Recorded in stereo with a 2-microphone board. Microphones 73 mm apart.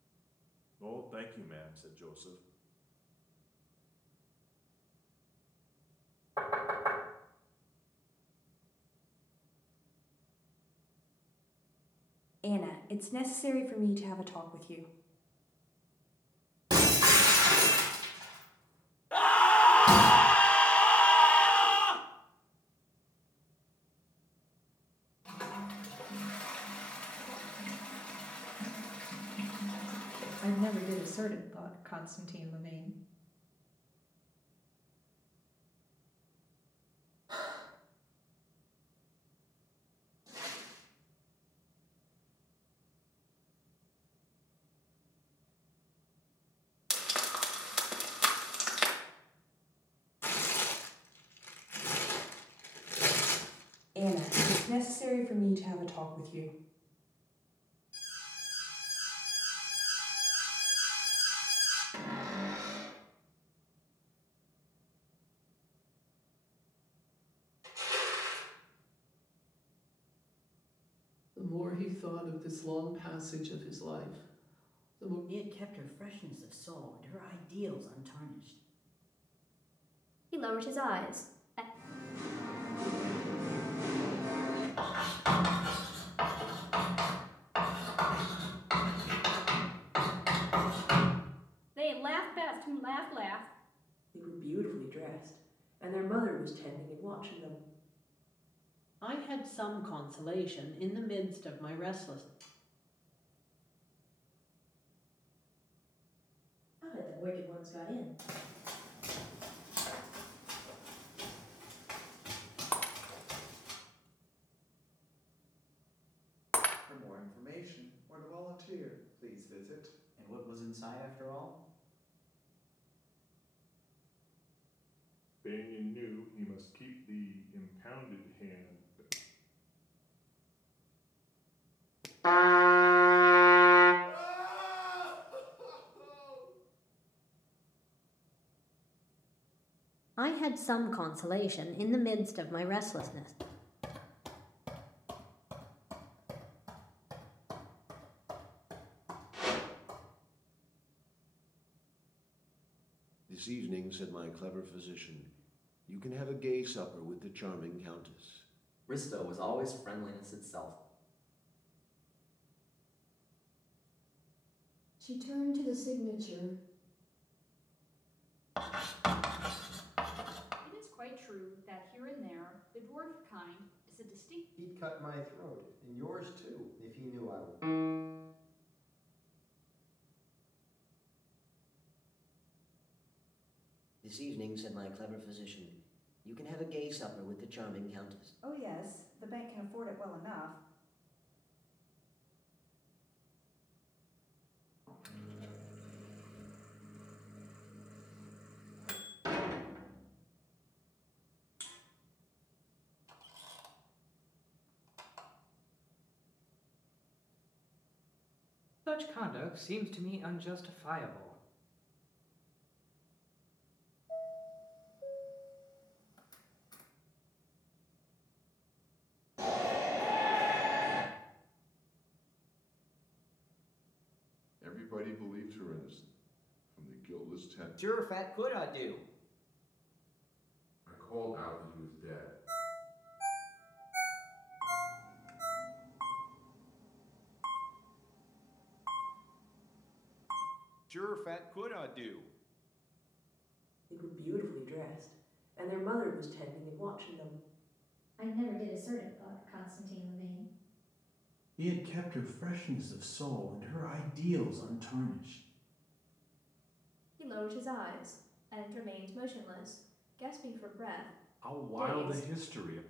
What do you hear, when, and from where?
0.8 s a man speaking: 20° right (ahead or behind), 1.1 m
6.4 s knocking: 80° right, 4 m
12.4 s a woman speaking: 30° left (ahead or behind), 0.9 m
16.7 s breaking glass: 80° right, 4 m
19.1 s a scream: 20° left (ahead or behind), 0.6 m
25.2 s a toilet flushing: 15° left (ahead or behind), 0.8 m
30.4 s a woman speaking: 20° right (ahead or behind), 1.5 m
37.3 s breathing: 70° right (ahead or behind), 0.7 m
40.3 s a whoosh: 55° right (ahead or behind), 1.2 m
46.9 s frying: 10° right (ahead or behind), 1.3 m
50.2 s tearing paper: 30° left (ahead or behind), 0.6 m
54.0 s a woman speaking: 35° right (ahead or behind), 2 m
57.9 s an alarm: 25° left (ahead or behind), 4.5 m
61.9 s a cupboard door: 60° right (ahead or behind), 1.7 m
67.6 s crushing: 55° right (ahead or behind), 3.5 m
71.4 s a woman speaking: 10° right (ahead or behind), 3 m
75.3 s a man speaking: 20° right (ahead or behind), 1.3 m
80.3 s a woman speaking: 20° right (ahead or behind), 0.9 m
81.7 s singing: 35° right (ahead or behind), 3.5 m
84.8 s writing: 5° left (ahead or behind), 4.5 m
91.8 s a woman speaking: 25° right (ahead or behind), 1.2 m
94.1 s a woman speaking: 30° right (ahead or behind), 4 m
99.0 s a woman speaking: 15° left (ahead or behind), 2 m
102.4 s sawing: 10° left (ahead or behind), 5 m
106.8 s a woman speaking: 15° right (ahead or behind), 4.5 m
108.2 s running footsteps: 35° right (ahead or behind), 3 m; by 113.7 s 5° right (ahead or behind), 8.5 m
112.7 s breaking glass: 25° left (ahead or behind), 0.6 m
116.9 s a woman speaking: 55° right (ahead or behind), 2 m
120.2 s a man speaking: 45° right (ahead or behind), 4 m
125.4 s a man speaking: 45° left (ahead or behind), 0.9 m
129.1 s a finger snap: centre (ahead or behind), 0.6 m
132.2 s a trumpet: 60° left (ahead or behind), 0.7 m
134.0 s crying: 20° left (ahead or behind), 2.5 m
140.2 s a woman speaking: 40° left (ahead or behind), 0.5 m
143.0 s footsteps: 20° left (ahead or behind), 1.5 m; by 150.0 s 70° right (ahead or behind), 3.5 m
149.3 s a whoosh: 5° right (ahead or behind), 1.7 m
153.3 s a man speaking: 20° right (ahead or behind), 0.7 m
158.9 s a man speaking: 5° left (ahead or behind), 3 m
165.0 s a woman speaking: 70° right (ahead or behind), 4.5 m
168.6 s writing: 5° right (ahead or behind), 1.0 m
170.6 s a woman speaking: 40° right (ahead or behind), 2 m
174.6 s a man speaking: 50° right (ahead or behind), 2.5 m
177.6 s a piano: 50° right (ahead or behind), 0.6 m
184.0 s a man speaking: 15° right (ahead or behind), 1.1 m
188.4 s a woman speaking: 80° right, 2.5 m
194.9 s a microwave: 10° right (ahead or behind), 0.7 m
199.2 s dishes clattering: 65° right (ahead or behind), 2 m
201.6 s a buzzer: 35° left (ahead or behind), 1.2 m
203.1 s a squeak: 45° right (ahead or behind), 1.0 m
208.9 s a man speaking: 20° right (ahead or behind), 1.0 m
214.1 s a chime: 65° left (ahead or behind), 0.9 m
219.4 s a shout: 50° right (ahead or behind), 2.5 m
224.6 s a man speaking: 10° right (ahead or behind), 1.4 m
227.8 s a man speaking: 55° left (ahead or behind), 0.9 m
230.9 s a man speaking: 40° left (ahead or behind), 4 m
232.5 s a ringtone: 40° right (ahead or behind), 1.2 m
234.6 s a camera shutter: 50° right (ahead or behind), 0.7 m
240.9 s a man speaking: 5° left (ahead or behind), 0.6 m
243.9 s a woman speaking: 45° right (ahead or behind), 3 m
248.2 s a woman speaking: 25° right (ahead or behind), 3.5 m
251.6 s a man speaking: 75° right (ahead or behind), 1.3 m
257.2 s a woman speaking: 75° right (ahead or behind), 2.0 m
261.4 s a man speaking: 45° right (ahead or behind), 0.9 m